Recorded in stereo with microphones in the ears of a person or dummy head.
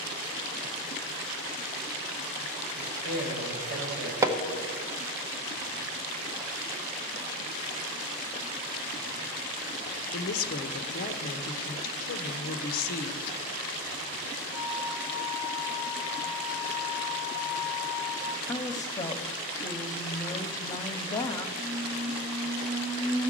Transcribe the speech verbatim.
In this way, the black man who came to kill him will be seized. I was felt to know lying down.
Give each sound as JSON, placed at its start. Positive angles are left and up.
{"t": 2.8, "sound": "a man speaking", "side_deg": -50, "distance_m": 6.0}
{"t": 4.2, "sound": "hammering", "side_deg": -20, "distance_m": 1.1}
{"t": 10.1, "sound": "a woman speaking", "side_deg": 55, "distance_m": 1.0}
{"t": 14.5, "sound": "a flute", "side_deg": -5, "distance_m": 5.0}
{"t": 18.5, "sound": "a woman speaking", "side_deg": 20, "distance_m": 0.8}
{"t": 21.6, "sound": "a squeak", "side_deg": -20, "distance_m": 4.0}